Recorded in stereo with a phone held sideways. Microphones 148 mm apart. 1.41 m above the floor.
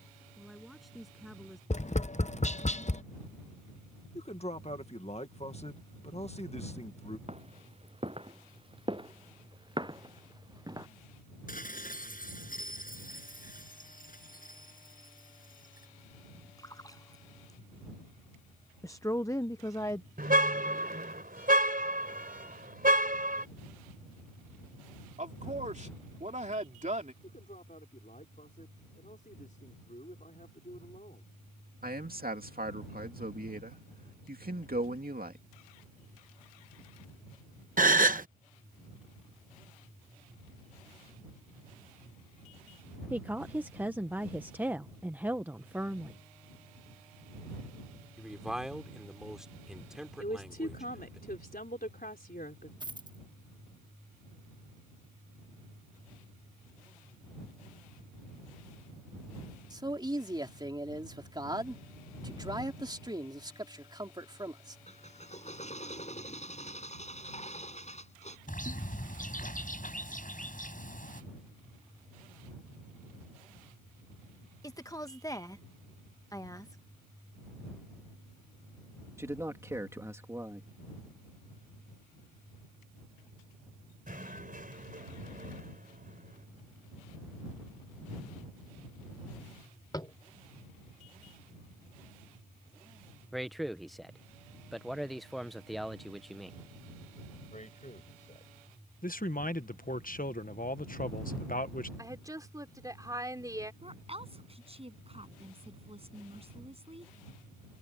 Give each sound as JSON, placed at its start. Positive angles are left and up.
{"t": 0.4, "sound": "a woman speaking", "side_deg": 0}
{"t": 1.7, "sound": "tapping", "side_deg": 50}
{"t": 4.2, "sound": "a man speaking", "side_deg": 45}
{"t": 7.3, "sound": "footsteps", "side_deg": -45}
{"t": 11.5, "sound": "dishes clattering", "side_deg": 70}
{"t": 16.6, "sound": "a splash", "side_deg": 25}
{"t": 18.8, "sound": "a woman speaking", "side_deg": 20}
{"t": 20.2, "sound": "a car horn", "side_deg": -75}
{"t": 25.2, "sound": "a man speaking", "side_deg": -55}
{"t": 27.2, "sound": "a man speaking", "side_deg": 60}
{"t": 31.8, "sound": "a man speaking", "side_deg": -85}
{"t": 37.8, "sound": "a gasp", "side_deg": -65}
{"t": 43.1, "sound": "a woman speaking", "side_deg": -10}
{"t": 48.2, "sound": "a man speaking", "side_deg": -5}
{"t": 50.2, "sound": "a woman speaking", "side_deg": 90}
{"t": 52.8, "sound": "a dropped coin", "side_deg": -30}
{"t": 59.7, "sound": "a man speaking", "side_deg": -30}
{"t": 64.9, "sound": "a drill", "side_deg": 50}
{"t": 68.5, "sound": "a bird", "side_deg": 65}
{"t": 74.6, "sound": "a woman speaking", "side_deg": 25}
{"t": 79.2, "sound": "a man speaking", "side_deg": -20}
{"t": 84.1, "sound": "knocking", "side_deg": -70}
{"t": 89.9, "sound": "tapping", "side_deg": 25}
{"t": 93.3, "sound": "a man speaking", "side_deg": 0}
{"t": 97.5, "sound": "a man speaking", "side_deg": 55}
{"t": 99.0, "sound": "a man speaking", "side_deg": 70}
{"t": 102.0, "sound": "a woman speaking", "side_deg": -25}
{"t": 103.8, "sound": "a woman speaking", "side_deg": -40}